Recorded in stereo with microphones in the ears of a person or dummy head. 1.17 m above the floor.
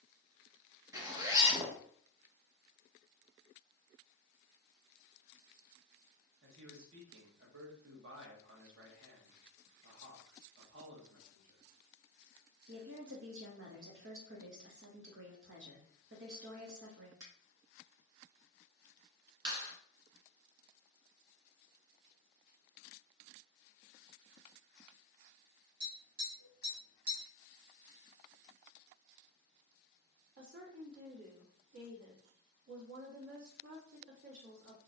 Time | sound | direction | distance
0.9 | a zipper | 15° right (ahead or behind) | 0.6 m
6.4 | a man speaking | 80° right | 1.1 m
12.7 | a woman speaking | 55° right (ahead or behind) | 1.0 m
17.2 | a finger snap | 65° right (ahead or behind) | 1.3 m
19.4 | a clap | 30° right (ahead or behind) | 1.3 m
25.8 | tapping | 85° right | 1.7 m
30.4 | a woman speaking | 85° right | 1.5 m